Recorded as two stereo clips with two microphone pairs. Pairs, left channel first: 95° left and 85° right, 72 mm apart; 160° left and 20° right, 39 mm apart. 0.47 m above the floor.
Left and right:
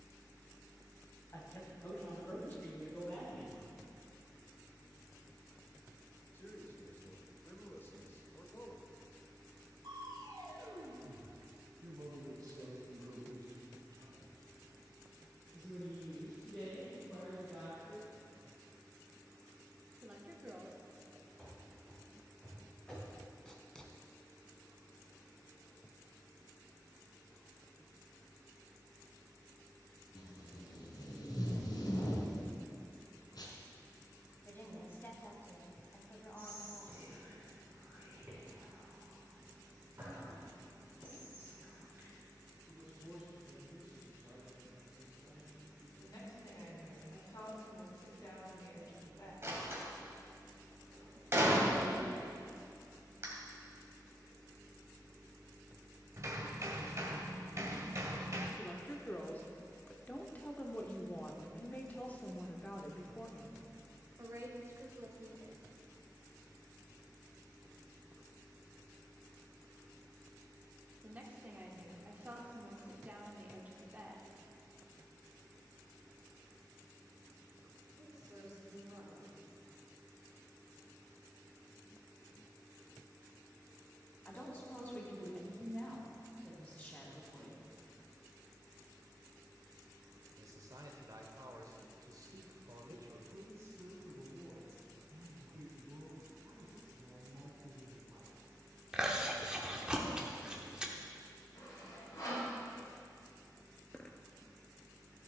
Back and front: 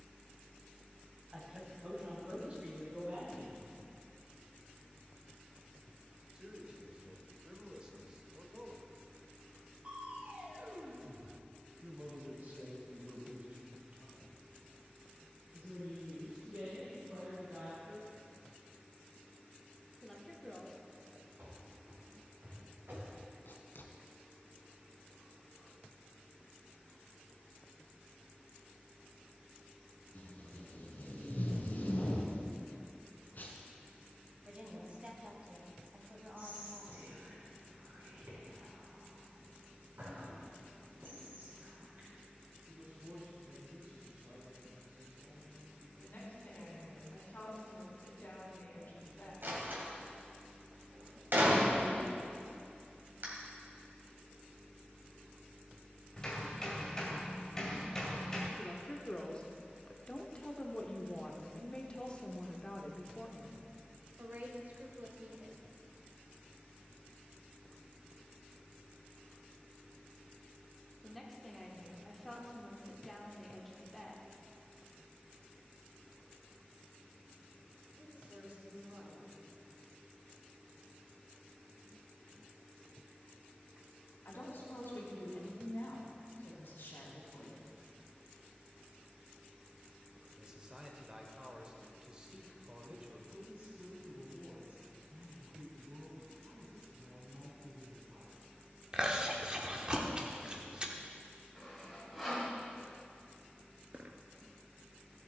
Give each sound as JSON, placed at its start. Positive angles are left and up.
{"t": 1.3, "sound": "a man speaking", "azimuth_deg": 50, "distance_m": 3.0}
{"t": 6.3, "sound": "a man speaking", "azimuth_deg": 45, "distance_m": 1.6}
{"t": 9.8, "sound": "crushing", "azimuth_deg": -65, "distance_m": 1.8}
{"t": 11.8, "sound": "a man speaking", "azimuth_deg": -55, "distance_m": 3.0}
{"t": 15.5, "sound": "a woman speaking", "azimuth_deg": 15, "distance_m": 4.0}
{"t": 20.0, "sound": "a woman speaking", "azimuth_deg": -130, "distance_m": 1.2}
{"t": 21.4, "sound": "running footsteps", "azimuth_deg": 15, "distance_m": 4.5}
{"t": 23.4, "sound": "writing", "azimuth_deg": 180, "distance_m": 1.3}
{"t": 30.1, "sound": "tape being pulled", "azimuth_deg": 120, "distance_m": 1.8}
{"t": 34.4, "sound": "a woman speaking", "azimuth_deg": 35, "distance_m": 2.5}
{"t": 36.4, "sound": "whispering", "azimuth_deg": -25, "distance_m": 4.5}
{"t": 42.7, "sound": "a man speaking", "azimuth_deg": 0, "distance_m": 4.5}
{"t": 46.0, "sound": "a woman speaking", "azimuth_deg": 125, "distance_m": 3.5}
{"t": 49.4, "sound": "a door slam", "azimuth_deg": -35, "distance_m": 2.5}
{"t": 56.2, "sound": "hammering", "azimuth_deg": -125, "distance_m": 2.0}
{"t": 58.6, "sound": "a woman speaking", "azimuth_deg": 135, "distance_m": 1.0}
{"t": 64.2, "sound": "a woman speaking", "azimuth_deg": -40, "distance_m": 1.6}
{"t": 71.0, "sound": "a woman speaking", "azimuth_deg": -110, "distance_m": 1.2}
{"t": 78.0, "sound": "a woman speaking", "azimuth_deg": -55, "distance_m": 4.0}
{"t": 84.2, "sound": "a woman speaking", "azimuth_deg": 165, "distance_m": 3.0}
{"t": 90.4, "sound": "a man speaking", "azimuth_deg": -80, "distance_m": 1.5}
{"t": 93.3, "sound": "a woman speaking", "azimuth_deg": -30, "distance_m": 4.5}
{"t": 98.9, "sound": "chewing", "azimuth_deg": -20, "distance_m": 1.0}
{"t": 101.5, "sound": "sawing", "azimuth_deg": 65, "distance_m": 3.5}
{"t": 103.9, "sound": "a dropped coin", "azimuth_deg": 25, "distance_m": 0.7}